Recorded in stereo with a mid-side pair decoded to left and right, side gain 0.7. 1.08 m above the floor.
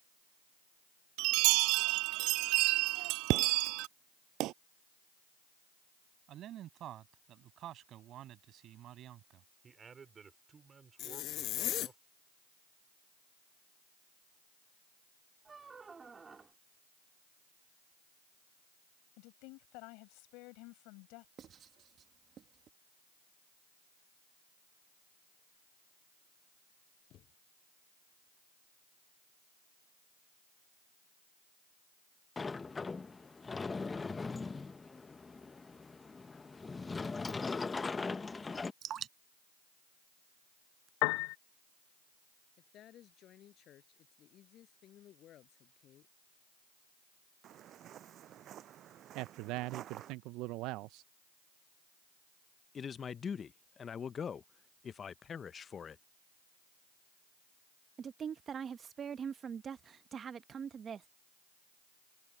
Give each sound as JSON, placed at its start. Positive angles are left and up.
{"t": 1.2, "sound": "a chime", "azimuth_deg": -70}
{"t": 3.3, "sound": "an explosion", "azimuth_deg": -55}
{"t": 6.3, "sound": "a man speaking", "azimuth_deg": -45}
{"t": 9.6, "sound": "a man speaking", "azimuth_deg": -25}
{"t": 11.0, "sound": "a zipper", "azimuth_deg": 50}
{"t": 15.4, "sound": "a squeak", "azimuth_deg": -20}
{"t": 19.2, "sound": "a woman speaking", "azimuth_deg": 65}
{"t": 21.4, "sound": "writing", "azimuth_deg": -40}
{"t": 27.1, "sound": "a thud", "azimuth_deg": 50}
{"t": 32.4, "sound": "a sliding door", "azimuth_deg": 20}
{"t": 38.8, "sound": "dripping", "azimuth_deg": -40}
{"t": 41.0, "sound": "a piano", "azimuth_deg": 70}
{"t": 42.6, "sound": "a woman speaking", "azimuth_deg": 45}
{"t": 47.4, "sound": "footsteps", "azimuth_deg": -45}
{"t": 49.1, "sound": "a man speaking", "azimuth_deg": -65}
{"t": 52.8, "sound": "a man speaking", "azimuth_deg": 30}
{"t": 58.0, "sound": "a woman speaking", "azimuth_deg": -30}